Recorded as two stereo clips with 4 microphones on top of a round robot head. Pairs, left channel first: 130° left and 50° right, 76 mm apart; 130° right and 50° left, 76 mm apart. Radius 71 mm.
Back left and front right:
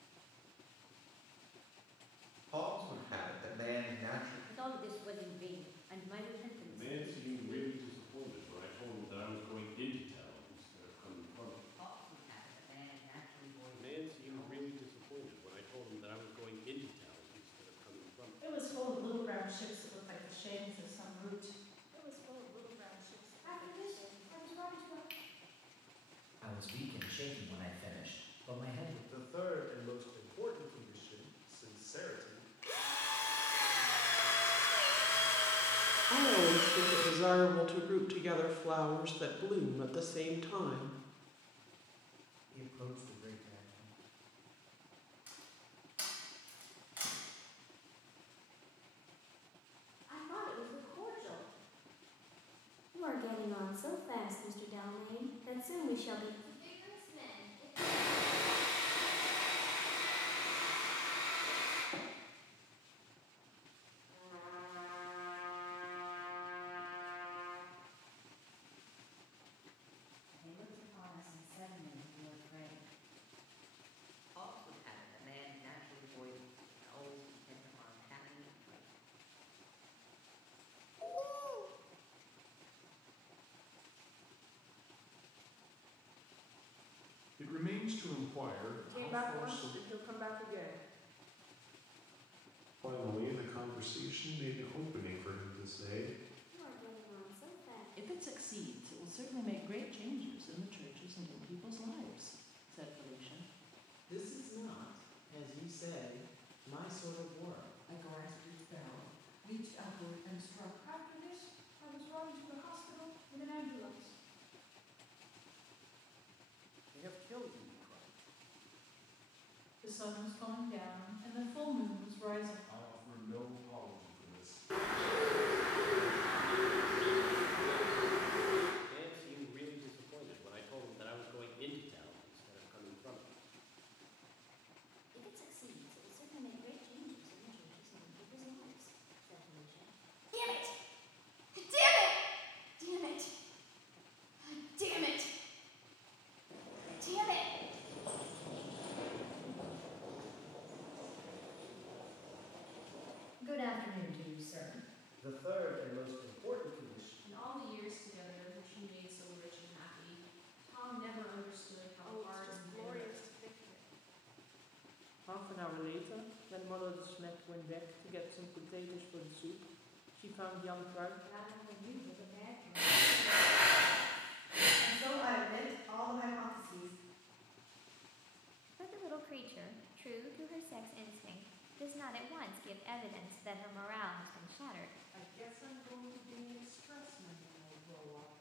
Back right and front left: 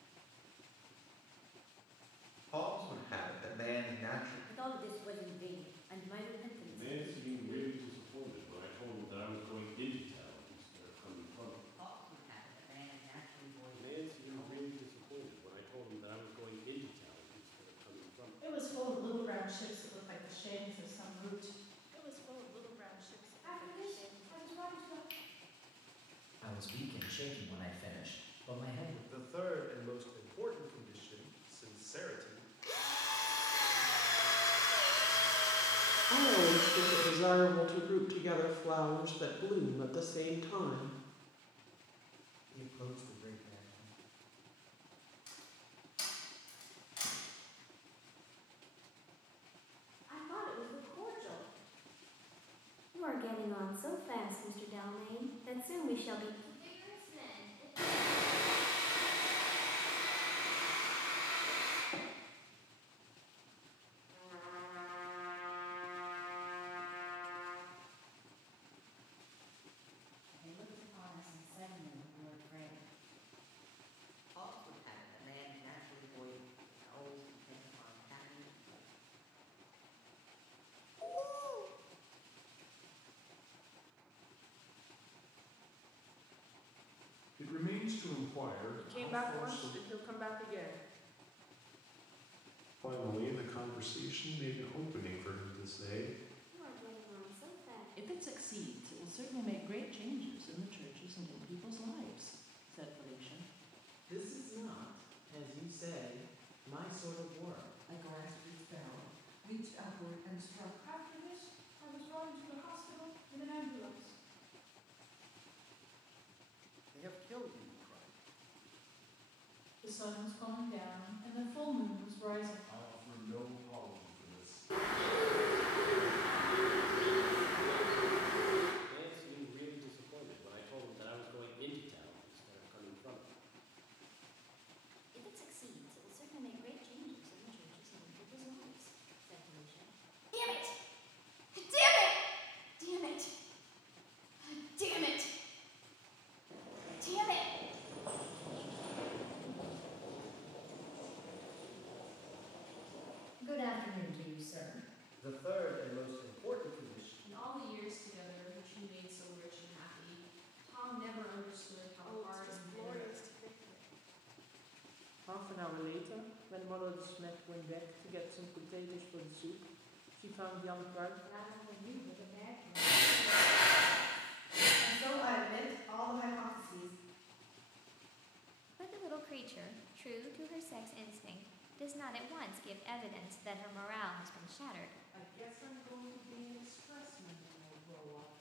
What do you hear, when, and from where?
2.5 s a man speaking: 80° right, 2 m
4.5 s a woman speaking: 115° right, 1.3 m
6.7 s a man speaking: 90° left, 3.5 m
11.8 s a man speaking: 105° left, 3 m
13.7 s a man speaking: 25° left, 1.2 m
18.4 s a woman speaking: 170° right, 3 m
21.9 s a woman speaking: 30° right, 1.5 m
23.4 s a woman speaking: 150° left, 4.5 m
25.1 s cutlery clinking: 125° right, 1.5 m
26.4 s a man speaking: 115° right, 2.0 m
29.1 s a man speaking: 135° left, 1.8 m
32.6 s a drill: 170° right, 0.9 m
36.1 s a woman speaking: 145° right, 1.2 m
42.5 s a man speaking: 105° right, 1.8 m
45.3 s a door slam: 120° right, 2.5 m
50.1 s a woman speaking: straight behind, 1.8 m
52.9 s a woman speaking: 165° left, 1.8 m
56.4 s a woman speaking: 120° left, 2 m
57.8 s sawing: 170° right, 3.5 m
61.9 s tapping: 95° right, 1.9 m
64.1 s a trumpet: 155° left, 1.9 m
70.3 s a woman speaking: 130° left, 2.5 m
74.3 s a man speaking: 160° right, 2 m
81.0 s a bird: 170° right, 0.7 m
87.4 s a man speaking: 125° right, 1.7 m
88.8 s a woman speaking: 35° right, 1.5 m
92.8 s a man speaking: 90° right, 1.7 m
96.5 s a woman speaking: 100° left, 1.7 m
98.0 s a woman speaking: straight ahead, 1.3 m
104.1 s a woman speaking: 115° left, 1.3 m
107.9 s a woman speaking: 105° left, 3 m
110.8 s a woman speaking: 160° left, 4.5 m
116.9 s a man speaking: 15° right, 1.0 m
119.8 s a woman speaking: 155° right, 2.5 m
122.7 s a man speaking: 170° left, 3 m
124.7 s a bird: 145° right, 3 m
128.8 s a man speaking: 60° left, 1.6 m
135.1 s a woman speaking: 145° left, 2 m
140.3 s a shout: 90° right, 1.7 m
146.5 s footsteps: 95° left, 1.7 m; by 153.3 s 120° right, 2.5 m
153.4 s a woman speaking: 155° right, 2.5 m
155.2 s a man speaking: 70° right, 2.0 m
157.2 s a woman speaking: 140° left, 4 m
162.1 s a woman speaking: 160° right, 1.3 m
165.3 s a woman speaking: 85° left, 1.0 m
171.2 s a woman speaking: 175° right, 4.5 m
172.8 s breathing: 120° right, 1.8 m
174.8 s a woman speaking: 95° right, 2.5 m
178.8 s a woman speaking: 40° right, 0.9 m
185.1 s a woman speaking: 165° right, 3.5 m